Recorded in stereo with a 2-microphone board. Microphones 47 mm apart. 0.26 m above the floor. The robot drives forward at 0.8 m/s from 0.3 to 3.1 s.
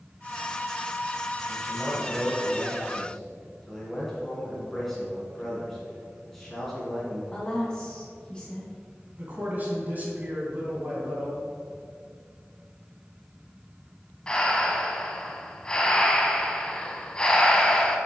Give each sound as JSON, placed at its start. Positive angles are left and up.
{"t": 1.5, "sound": "a man speaking", "side_deg": 5, "distance_m": 1.2}
{"t": 7.3, "sound": "a woman speaking", "side_deg": 20, "distance_m": 2.5}
{"t": 9.2, "sound": "a man speaking", "side_deg": -35, "distance_m": 1.7}
{"t": 14.3, "sound": "breathing", "side_deg": 20, "distance_m": 0.7}